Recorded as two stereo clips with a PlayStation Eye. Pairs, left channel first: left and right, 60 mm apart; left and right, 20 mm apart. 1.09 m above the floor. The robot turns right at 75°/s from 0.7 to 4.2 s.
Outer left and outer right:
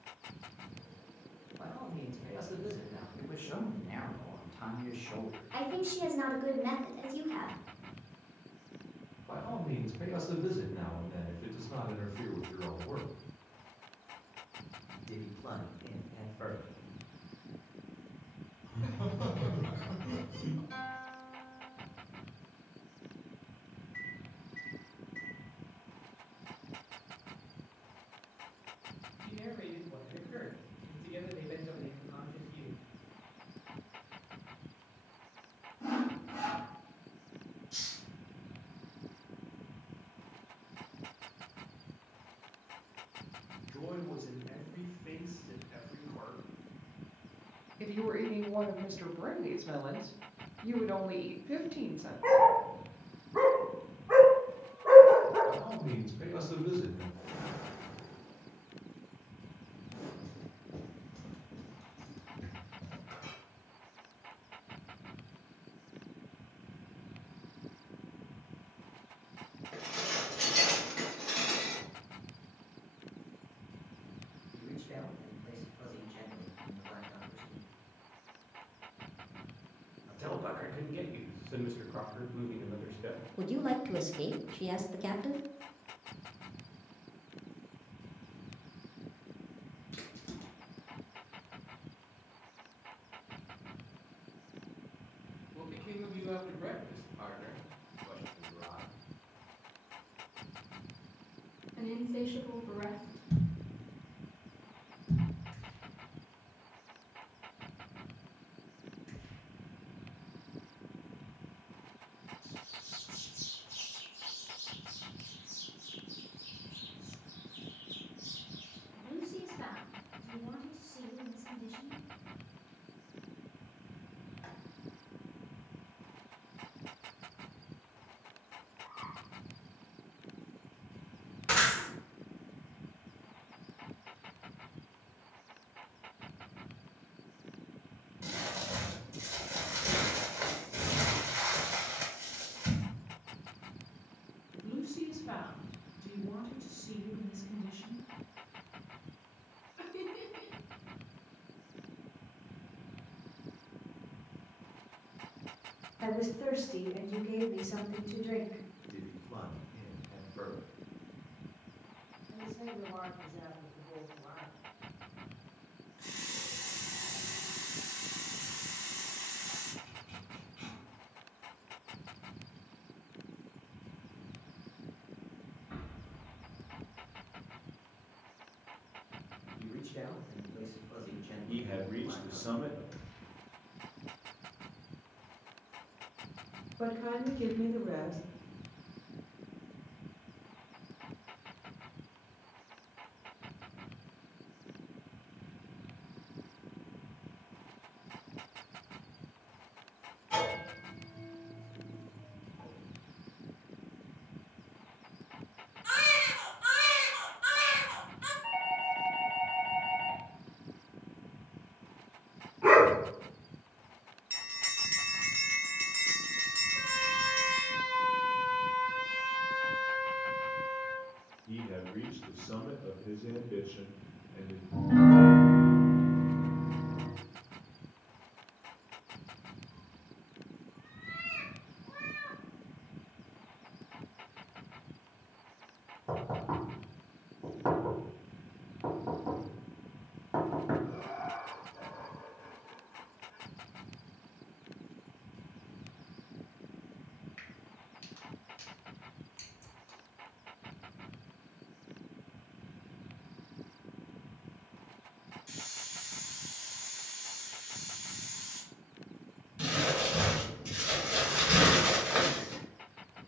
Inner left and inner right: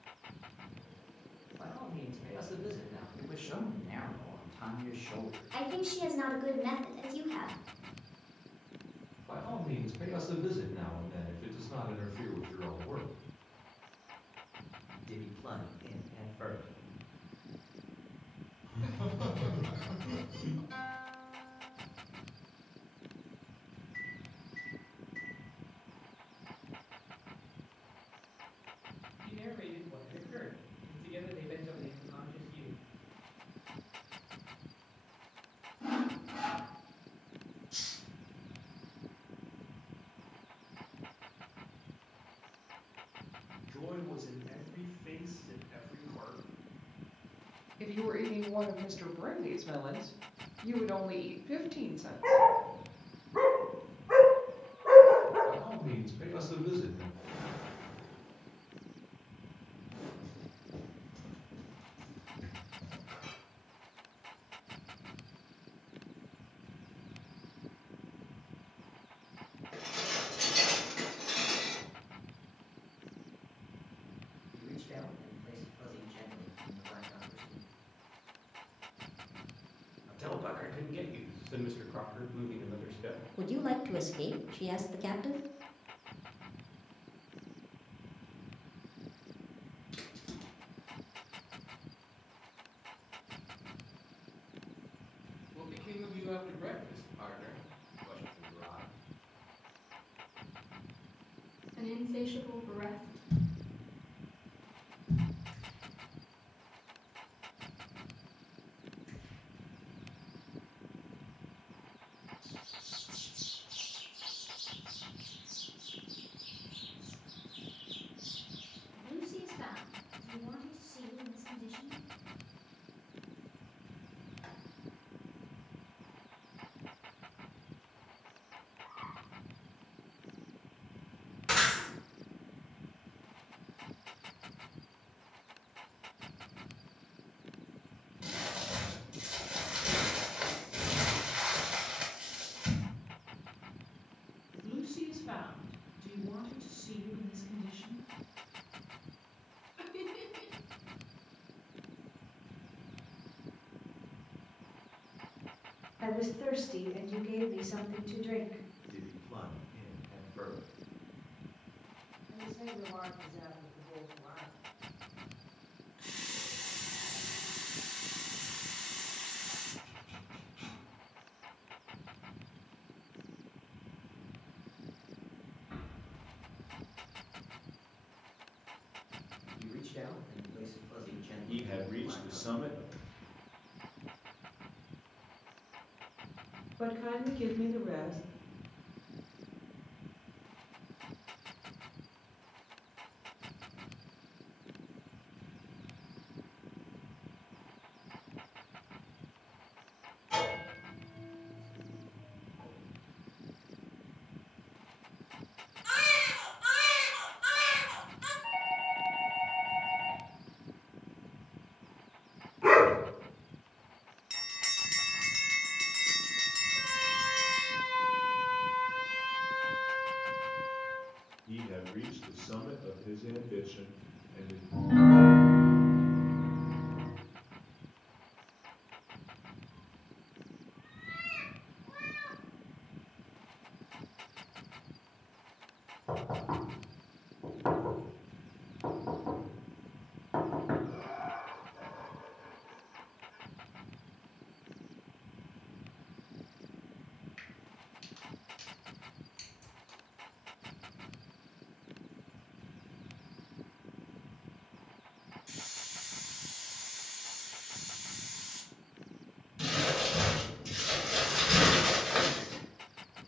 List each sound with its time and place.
1.6 s a man speaking: 140° right, 0.9 m; by 3.1 s 30° right, 0.9 m
3.2 s a man speaking: 110° left, 0.7 m; by 5.4 s 170° right, 0.7 m
5.5 s a woman speaking: 40° right (ahead or behind), 0.8 m
9.3 s a man speaking: 50° left (ahead or behind), 1.0 m
15.1 s a man speaking: 60° left (ahead or behind), 0.7 m
18.6 s laughter: 45° left (ahead or behind), 1.3 m
20.7 s a guitar: 20° left (ahead or behind), 1.3 m
23.9 s a microwave: 30° left (ahead or behind), 1.9 m
29.2 s a man speaking: 40° left (ahead or behind), 0.9 m
35.8 s sawing: 55° left (ahead or behind), 1.2 m
37.7 s a hiss: centre (ahead or behind), 0.9 m
43.7 s a man speaking: 30° left (ahead or behind), 0.9 m
47.8 s a woman speaking: 30° right (ahead or behind), 0.6 m
52.2 s a dog barking: 35° right (ahead or behind), 0.8 m
55.5 s a man speaking: 15° right (ahead or behind), 1.4 m
57.1 s a whoosh: 65° left (ahead or behind), 1.1 m
60.2 s footsteps: 25° left (ahead or behind), 1.7 m; by 63.0 s 25° right (ahead or behind), 1.3 m
63.1 s a clink: 65° left (ahead or behind), 0.9 m
69.7 s dishes clattering: 10° left (ahead or behind), 1.0 m
74.5 s a man speaking: 15° left (ahead or behind), 1.6 m
80.1 s a man speaking: 45° right (ahead or behind), 0.9 m
83.4 s a woman speaking: 15° right (ahead or behind), 0.5 m
89.9 s a crack: 40° left (ahead or behind), 0.8 m
95.5 s a man speaking: 30° right (ahead or behind), 0.9 m
101.8 s a woman speaking: 40° left (ahead or behind), 1.0 m
103.3 s a thud: centre (ahead or behind), 1.4 m
105.5 s a gunshot: 10° right (ahead or behind), 1.6 m
112.4 s a bird: 45° left (ahead or behind), 0.6 m
119.0 s a woman speaking: 45° left (ahead or behind), 0.9 m
124.4 s boiling: 45° left (ahead or behind), 0.8 m
128.8 s a bird: centre (ahead or behind), 1.4 m
131.5 s breaking glass: 30° left (ahead or behind), 1.5 m
138.2 s crumpling: 60° right (ahead or behind), 0.8 m
144.5 s a woman speaking: 55° left (ahead or behind), 0.7 m
149.8 s laughter: 55° left (ahead or behind), 0.9 m
156.0 s a woman speaking: 55° left (ahead or behind), 1.0 m
158.9 s a man speaking: 60° left (ahead or behind), 0.9 m
162.3 s a man speaking: 55° right (ahead or behind), 1.0 m
166.0 s a running tap: 80° left, 1.0 m
169.8 s a zipper: 20° right (ahead or behind), 1.1 m
175.7 s an explosion: 30° left (ahead or behind), 1.7 m
179.6 s a man speaking: 60° left (ahead or behind), 1.2 m
181.5 s a man speaking: 35° right (ahead or behind), 0.7 m
182.9 s a gunshot: 10° left (ahead or behind), 0.6 m
186.8 s a woman speaking: 60° right (ahead or behind), 0.8 m
200.3 s a bell: 20° left (ahead or behind), 1.5 m
205.8 s a baby crying: 30° right (ahead or behind), 1.6 m
208.4 s a doorbell: 5° right (ahead or behind), 1.0 m
212.6 s a dog barking: 30° right (ahead or behind), 1.6 m
214.3 s a bell: 35° right (ahead or behind), 0.7 m
216.8 s a trumpet: centre (ahead or behind), 0.5 m
221.5 s a man speaking: 35° left (ahead or behind), 1.5 m
224.7 s a piano: 50° left (ahead or behind), 1.3 m
229.7 s a cat meowing: 40° left (ahead or behind), 0.8 m
236.1 s knocking: 70° right (ahead or behind), 0.9 m
240.8 s laughter: 45° left (ahead or behind), 1.0 m
247.4 s a crack: 40° left (ahead or behind), 1.0 m
249.4 s scissors: 45° left (ahead or behind), 1.0 m
255.5 s a hiss: 10° left (ahead or behind), 0.9 m
259.6 s crumpling: 20° right (ahead or behind), 1.9 m